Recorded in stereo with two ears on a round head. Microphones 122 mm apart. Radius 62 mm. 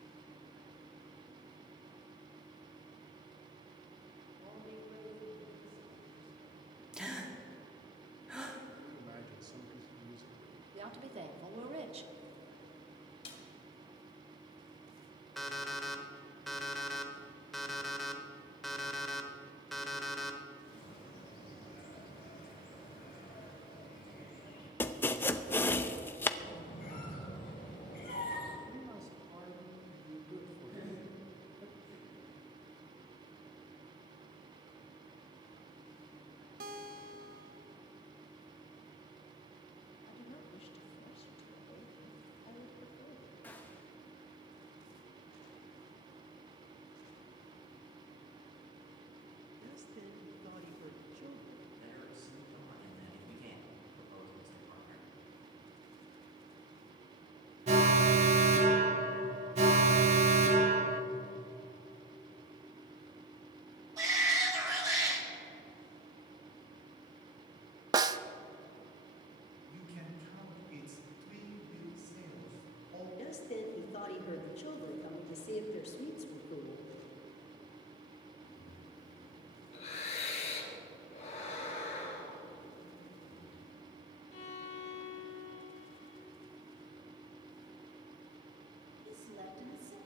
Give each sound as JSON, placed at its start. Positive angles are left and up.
{"t": 4.4, "sound": "a woman speaking", "side_deg": -40, "distance_m": 4.0}
{"t": 6.9, "sound": "a gasp", "side_deg": -5, "distance_m": 2.0}
{"t": 8.7, "sound": "a man speaking", "side_deg": -30, "distance_m": 1.6}
{"t": 10.7, "sound": "a woman speaking", "side_deg": -50, "distance_m": 1.5}
{"t": 13.2, "sound": "a snare drum", "side_deg": 45, "distance_m": 2.5}
{"t": 15.4, "sound": "an alarm clock", "side_deg": 0, "distance_m": 1.4}
{"t": 20.6, "sound": "a bird", "side_deg": 80, "distance_m": 6.0}
{"t": 24.8, "sound": "chopping", "side_deg": 15, "distance_m": 0.7}
{"t": 26.4, "sound": "a squeak", "side_deg": 85, "distance_m": 5.0}
{"t": 28.7, "sound": "a man speaking", "side_deg": -25, "distance_m": 2.0}
{"t": 30.7, "sound": "laughter", "side_deg": -35, "distance_m": 6.0}
{"t": 36.6, "sound": "a guitar", "side_deg": -65, "distance_m": 0.7}
{"t": 40.0, "sound": "a woman speaking", "side_deg": 45, "distance_m": 1.6}
{"t": 43.4, "sound": "a gunshot", "side_deg": 10, "distance_m": 1.1}
{"t": 49.6, "sound": "a woman speaking", "side_deg": -60, "distance_m": 1.2}
{"t": 51.8, "sound": "a man speaking", "side_deg": -65, "distance_m": 4.5}
{"t": 57.7, "sound": "an alarm", "side_deg": -50, "distance_m": 1.0}
{"t": 64.0, "sound": "a shout", "side_deg": -25, "distance_m": 3.0}
{"t": 67.9, "sound": "a snare drum", "side_deg": -30, "distance_m": 0.5}
{"t": 69.7, "sound": "a man speaking", "side_deg": -75, "distance_m": 5.0}
{"t": 73.2, "sound": "a woman speaking", "side_deg": 45, "distance_m": 2.0}
{"t": 78.4, "sound": "breathing", "side_deg": 50, "distance_m": 3.5}
{"t": 84.3, "sound": "a violin", "side_deg": 50, "distance_m": 1.7}
{"t": 89.0, "sound": "a woman speaking", "side_deg": -60, "distance_m": 1.7}